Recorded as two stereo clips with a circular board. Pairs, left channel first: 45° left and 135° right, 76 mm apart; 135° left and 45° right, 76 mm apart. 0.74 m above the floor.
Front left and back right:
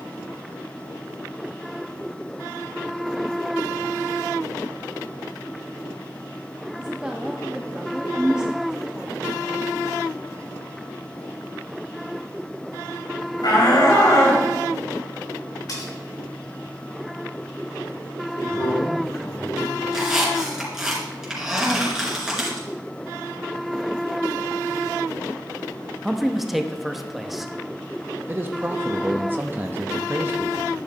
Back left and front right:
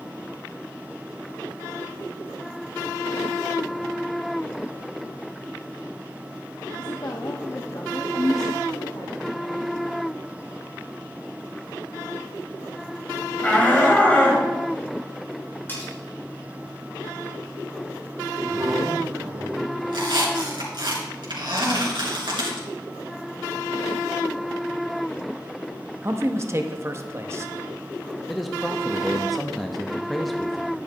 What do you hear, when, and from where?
6.8 s a woman speaking: 150° left, 0.9 m
13.4 s a shout: 65° left, 4 m
15.7 s cutlery clinking: 75° left, 5 m
18.4 s a man speaking: straight ahead, 1.6 m
19.9 s a squeak: 55° right, 3 m
26.0 s a man speaking: 50° right, 0.9 m
28.3 s a man speaking: 135° right, 0.6 m